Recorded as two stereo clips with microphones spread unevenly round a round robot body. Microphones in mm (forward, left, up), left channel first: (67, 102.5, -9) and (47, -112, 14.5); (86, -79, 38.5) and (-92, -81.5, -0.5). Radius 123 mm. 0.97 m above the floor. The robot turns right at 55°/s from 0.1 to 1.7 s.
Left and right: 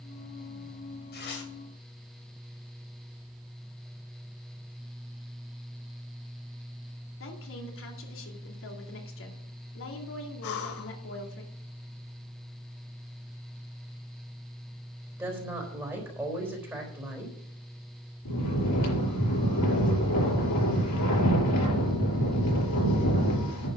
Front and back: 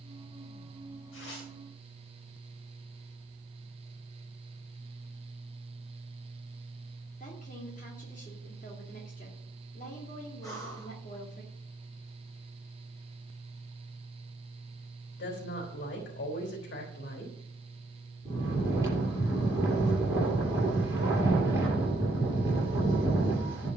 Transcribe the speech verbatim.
Then clean the pouch of the sheep and fill with the mixture. Lay in boiling water and let boil three. Does not like always attract like?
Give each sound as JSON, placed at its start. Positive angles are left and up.
{"t": 1.1, "sound": "tearing paper", "azimuth_deg": 40, "distance_m": 2.5}
{"t": 7.2, "sound": "a woman speaking", "azimuth_deg": 65, "distance_m": 2.0}
{"t": 10.4, "sound": "breathing", "azimuth_deg": 70, "distance_m": 1.4}
{"t": 15.2, "sound": "a woman speaking", "azimuth_deg": -15, "distance_m": 4.0}
{"t": 18.2, "sound": "snoring", "azimuth_deg": 100, "distance_m": 5.5}